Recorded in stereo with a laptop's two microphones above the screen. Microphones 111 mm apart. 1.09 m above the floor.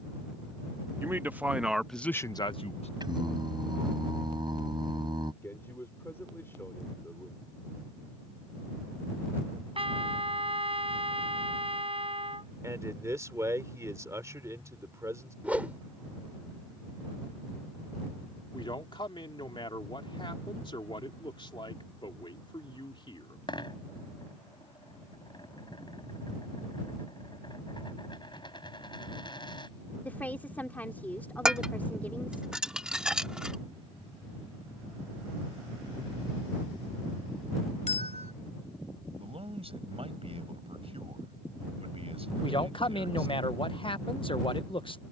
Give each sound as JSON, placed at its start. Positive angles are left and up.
{"t": 1.0, "sound": "a man speaking", "side_deg": -20}
{"t": 3.0, "sound": "singing", "side_deg": -40}
{"t": 5.4, "sound": "a man speaking", "side_deg": 20}
{"t": 9.8, "sound": "a trumpet", "side_deg": -55}
{"t": 12.6, "sound": "a man speaking", "side_deg": -25}
{"t": 15.4, "sound": "a whoosh", "side_deg": -15}
{"t": 18.5, "sound": "a man speaking", "side_deg": 45}
{"t": 23.5, "sound": "a dropped coin", "side_deg": 45}
{"t": 30.1, "sound": "a woman speaking", "side_deg": 15}
{"t": 31.4, "sound": "dishes clattering", "side_deg": -5}
{"t": 37.9, "sound": "a bell", "side_deg": 80}
{"t": 39.2, "sound": "a man speaking", "side_deg": -60}
{"t": 42.4, "sound": "a man speaking", "side_deg": 50}